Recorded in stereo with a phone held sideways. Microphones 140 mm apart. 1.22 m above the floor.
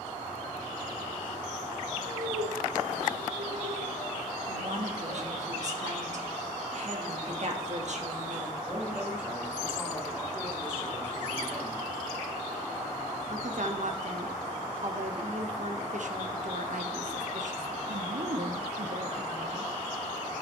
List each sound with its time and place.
2.0 s laughter: 85° right, 2.5 m; by 5.5 s 65° right (ahead or behind), 5 m
4.5 s a woman speaking: 55° right (ahead or behind), 1.5 m
8.6 s a man speaking: 10° right (ahead or behind), 4 m
13.3 s a woman speaking: 60° right (ahead or behind), 1.1 m
17.9 s a woman speaking: 65° right (ahead or behind), 0.9 m